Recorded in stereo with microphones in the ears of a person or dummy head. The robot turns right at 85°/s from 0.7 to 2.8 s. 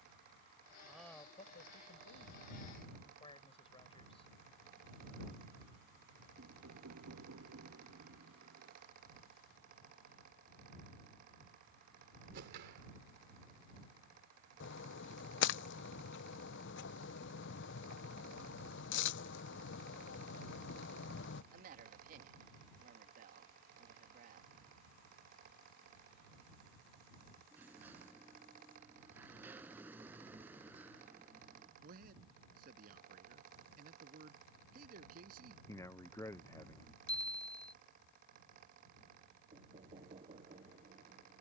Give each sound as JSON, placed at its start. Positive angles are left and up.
{"t": 0.9, "sound": "a man speaking", "azimuth_deg": -15}
{"t": 6.4, "sound": "knocking", "side_deg": -85}
{"t": 12.3, "sound": "a whoosh", "side_deg": -65}
{"t": 14.6, "sound": "a splash", "side_deg": 60}
{"t": 21.5, "sound": "a woman speaking", "side_deg": -50}
{"t": 27.5, "sound": "a sliding door", "side_deg": -10}
{"t": 31.8, "sound": "a man speaking", "side_deg": -50}
{"t": 35.7, "sound": "a man speaking", "side_deg": 15}
{"t": 37.1, "sound": "a chime", "side_deg": 60}
{"t": 39.5, "sound": "knocking", "side_deg": -35}